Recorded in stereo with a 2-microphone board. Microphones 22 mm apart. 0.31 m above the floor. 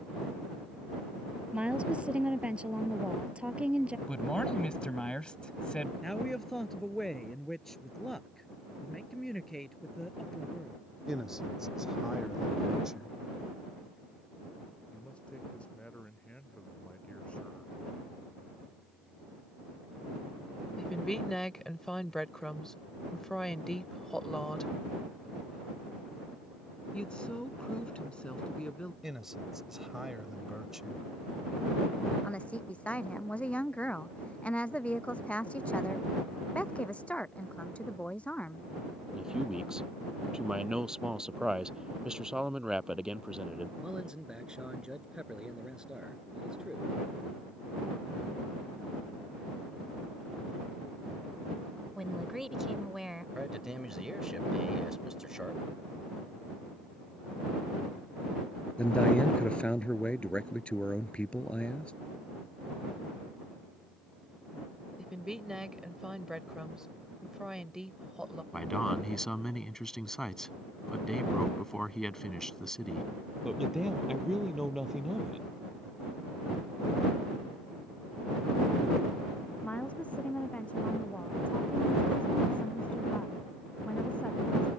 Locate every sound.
1.5 s a woman speaking: 60° right (ahead or behind)
4.1 s a man speaking: 50° left (ahead or behind)
6.0 s a man speaking: 15° left (ahead or behind)
11.1 s a man speaking: 25° right (ahead or behind)
14.9 s a man speaking: 60° left (ahead or behind)
20.8 s a woman speaking: 20° left (ahead or behind)
26.9 s a woman speaking: 55° left (ahead or behind)
29.0 s a man speaking: 20° right (ahead or behind)
32.2 s a woman speaking: 80° left
39.1 s a man speaking: 30° right (ahead or behind)
43.8 s a man speaking: 40° right (ahead or behind)
52.0 s a woman speaking: 20° right (ahead or behind)
53.4 s a man speaking: 30° right (ahead or behind)
58.8 s a man speaking: 60° left (ahead or behind)
65.0 s a woman speaking: 30° right (ahead or behind)
68.5 s a man speaking: 20° left (ahead or behind)
73.4 s a man speaking: 20° right (ahead or behind)
79.6 s a woman speaking: 85° left